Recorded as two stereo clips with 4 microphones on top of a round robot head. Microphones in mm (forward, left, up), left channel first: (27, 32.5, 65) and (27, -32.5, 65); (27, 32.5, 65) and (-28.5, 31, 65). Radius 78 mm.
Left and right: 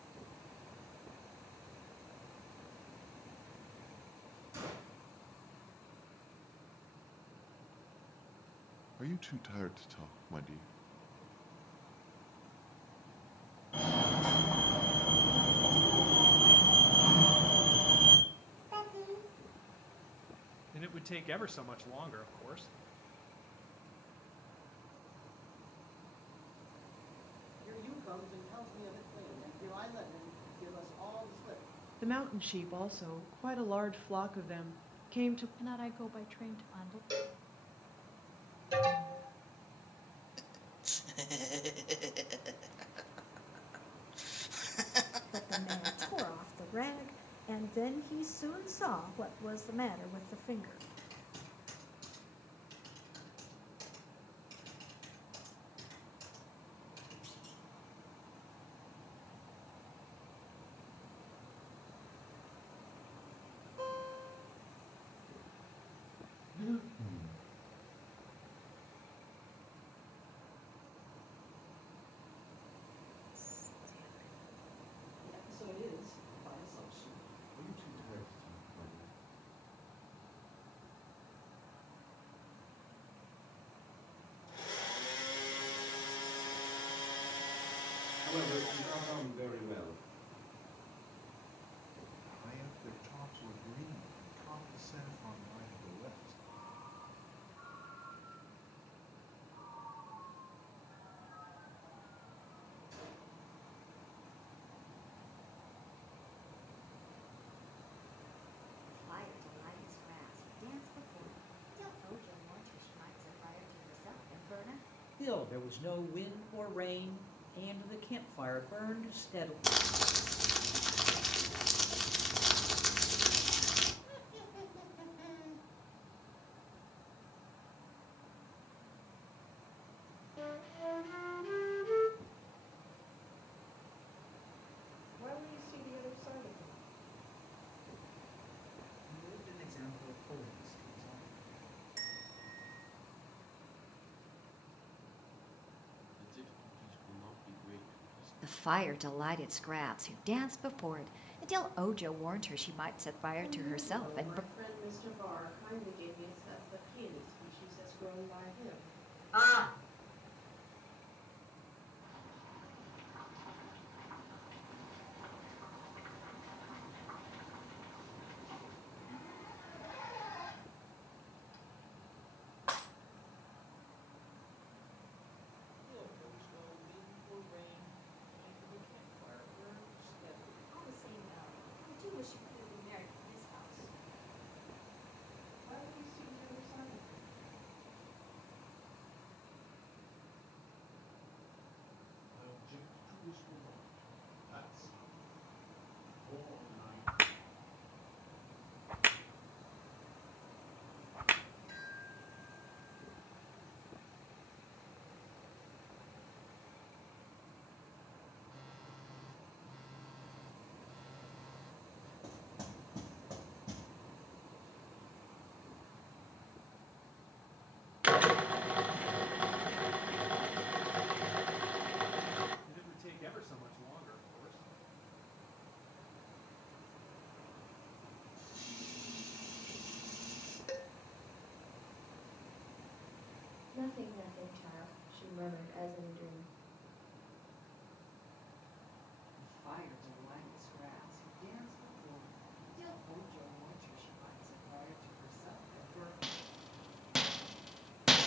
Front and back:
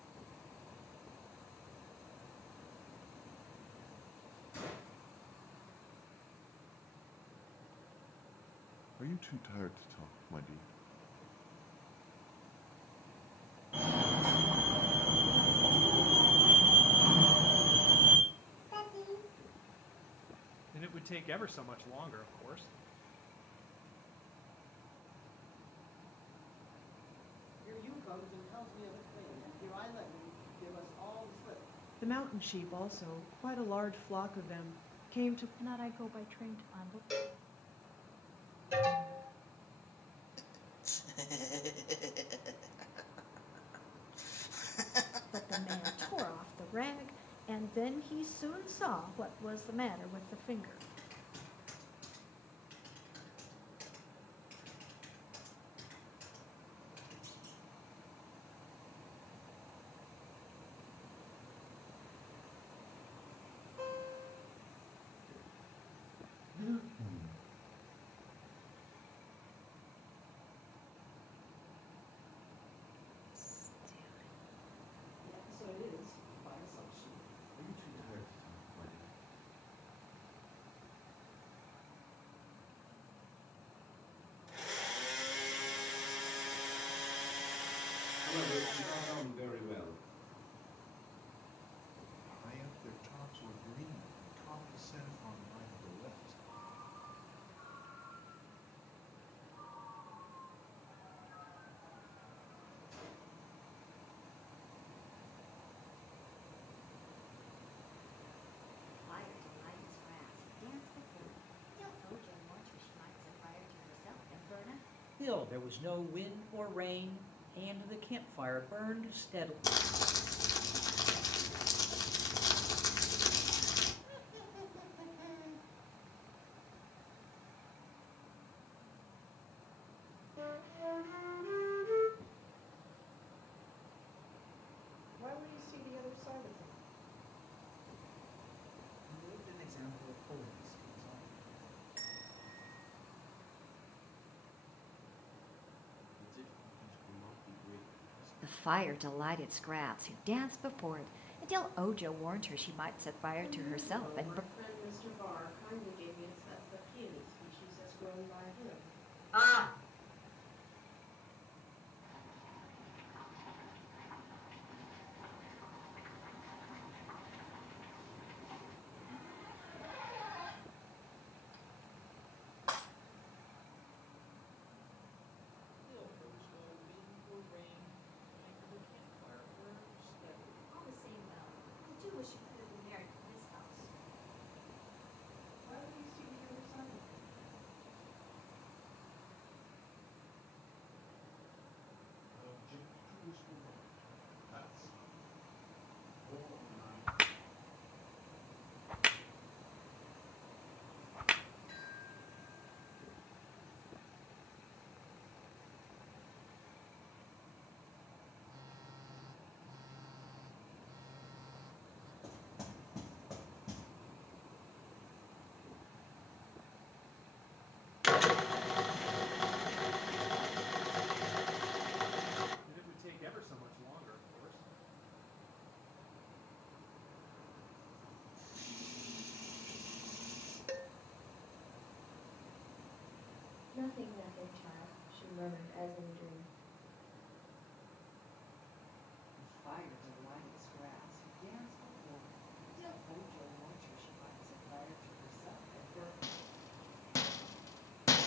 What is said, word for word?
Are you too tired to talk, my dear? And it would take ever so much longer, of course. Here you comes and tells me of a thing, and here I let him give us all the slip. The mountain sheep also, quite a large flock of them, came to... Cannot I go by train to Andel? But the man tore off the rag, and then he soon saw what was the matter with the finger. So it is, by assumption. Are you too tired to talk, my dear? However, you got on very well. High up their tops were green and caught the saffron light of the west. Fire to light his grass, dance before it. Tell Ojo Mortu she might set fire to herself and burn up. Still, there was no wind or rain, and the campfire burned steadily. Why will you see the other side of him? He lived an example of holiness to us all. The difficulties will not be great. The fire delighted Scraps, who danced before it, until Ojo warned her she might set fire to herself and burn. My friend Mister Barr kindly gave me a set of a peony species as grown by him. Ah! Still, there was no wind or rain, and the campfire burned steadily. All the same, though, I do wish you could have been married in this house. Why will you see the other side of him? I object to Mister Barr. That side. More on an idea. And it would take ever so much longer, of course. Nothing, nothing, child, she murmured as in a dream. The fire delighted Scraps, who danced before it, until Ojo warned her she might set fire to herself and burn.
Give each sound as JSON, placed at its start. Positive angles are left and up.
{"t": 4.5, "sound": "a gunshot", "azimuth_deg": -50, "distance_m": 5.5}
{"t": 9.0, "sound": "a man speaking", "azimuth_deg": 0, "distance_m": 0.5}
{"t": 13.7, "sound": "a fire alarm", "azimuth_deg": 155, "distance_m": 2.0}
{"t": 18.7, "sound": "a child speaking", "azimuth_deg": -35, "distance_m": 1.4}
{"t": 20.7, "sound": "a man speaking", "azimuth_deg": 25, "distance_m": 0.7}
{"t": 27.6, "sound": "a man speaking", "azimuth_deg": -50, "distance_m": 2.0}
{"t": 32.0, "sound": "a woman speaking", "azimuth_deg": -30, "distance_m": 0.8}
{"t": 35.6, "sound": "a woman speaking", "azimuth_deg": 170, "distance_m": 0.6}
{"t": 37.1, "sound": "a cowbell", "azimuth_deg": -90, "distance_m": 1.8}
{"t": 38.7, "sound": "an alarm", "azimuth_deg": -125, "distance_m": 3.0}
{"t": 40.4, "sound": "laughter", "azimuth_deg": -5, "distance_m": 0.9}
{"t": 45.3, "sound": "a woman speaking", "azimuth_deg": 60, "distance_m": 0.9}
{"t": 50.8, "sound": "typing on a keyboard", "azimuth_deg": -105, "distance_m": 4.0}
{"t": 57.2, "sound": "a clunk", "azimuth_deg": 175, "distance_m": 2.0}
{"t": 63.8, "sound": "a guitar", "azimuth_deg": -115, "distance_m": 2.5}
{"t": 66.5, "sound": "breathing", "azimuth_deg": 165, "distance_m": 1.9}
{"t": 73.3, "sound": "whispering", "azimuth_deg": -110, "distance_m": 0.6}
{"t": 75.2, "sound": "a man speaking", "azimuth_deg": -55, "distance_m": 1.7}
{"t": 77.5, "sound": "a man speaking", "azimuth_deg": -115, "distance_m": 3.0}
{"t": 84.5, "sound": "a blender", "azimuth_deg": 105, "distance_m": 1.6}
{"t": 88.2, "sound": "a man speaking", "azimuth_deg": -55, "distance_m": 2.0}
{"t": 92.2, "sound": "a man speaking", "azimuth_deg": -85, "distance_m": 1.5}
{"t": 96.4, "sound": "a ringtone", "azimuth_deg": -65, "distance_m": 5.5}
{"t": 102.9, "sound": "a gunshot", "azimuth_deg": -85, "distance_m": 4.5}
{"t": 108.8, "sound": "a woman speaking", "azimuth_deg": -55, "distance_m": 1.2}
{"t": 115.2, "sound": "a man speaking", "azimuth_deg": 140, "distance_m": 1.0}
{"t": 119.6, "sound": "crumpling", "azimuth_deg": 5, "distance_m": 1.0}
{"t": 124.0, "sound": "laughter", "azimuth_deg": 170, "distance_m": 2.5}
{"t": 130.4, "sound": "a flute", "azimuth_deg": -175, "distance_m": 0.9}
{"t": 132.2, "sound": "an explosion", "azimuth_deg": -85, "distance_m": 2.5}
{"t": 135.2, "sound": "a woman speaking", "azimuth_deg": -140, "distance_m": 3.0}
{"t": 139.1, "sound": "a man speaking", "azimuth_deg": 175, "distance_m": 2.5}
{"t": 142.0, "sound": "a bell", "azimuth_deg": -120, "distance_m": 1.2}
{"t": 146.2, "sound": "a man speaking", "azimuth_deg": -20, "distance_m": 1.8}
{"t": 148.4, "sound": "a woman speaking", "azimuth_deg": -155, "distance_m": 0.6}
{"t": 153.4, "sound": "a woman speaking", "azimuth_deg": -60, "distance_m": 2.5}
{"t": 159.3, "sound": "a scream", "azimuth_deg": 50, "distance_m": 1.4}
{"t": 162.0, "sound": "boiling", "azimuth_deg": -80, "distance_m": 3.5}
{"t": 168.9, "sound": "a zipper", "azimuth_deg": 135, "distance_m": 1.8}
{"t": 172.7, "sound": "breaking glass", "azimuth_deg": -150, "distance_m": 3.0}
{"t": 175.8, "sound": "a man speaking", "azimuth_deg": -45, "distance_m": 2.5}
{"t": 180.7, "sound": "a woman speaking", "azimuth_deg": -115, "distance_m": 3.5}
{"t": 185.6, "sound": "a woman speaking", "azimuth_deg": -55, "distance_m": 6.0}
{"t": 192.3, "sound": "a man speaking", "azimuth_deg": -90, "distance_m": 3.5}
{"t": 197.1, "sound": "a crack", "azimuth_deg": -120, "distance_m": 0.5}
{"t": 201.7, "sound": "a chime", "azimuth_deg": -90, "distance_m": 4.5}
{"t": 208.4, "sound": "a phone buzzing", "azimuth_deg": 175, "distance_m": 0.5}
{"t": 212.2, "sound": "knocking", "azimuth_deg": -90, "distance_m": 3.0}
{"t": 218.0, "sound": "a drill", "azimuth_deg": -90, "distance_m": 0.8}
{"t": 222.7, "sound": "a man speaking", "azimuth_deg": 165, "distance_m": 1.3}
{"t": 228.4, "sound": "a running tap", "azimuth_deg": -120, "distance_m": 3.5}
{"t": 230.7, "sound": "dishes clattering", "azimuth_deg": 140, "distance_m": 0.9}
{"t": 233.7, "sound": "a woman speaking", "azimuth_deg": -60, "distance_m": 3.0}
{"t": 239.4, "sound": "a woman speaking", "azimuth_deg": -75, "distance_m": 6.0}
{"t": 246.2, "sound": "a rattle", "azimuth_deg": -5, "distance_m": 0.5}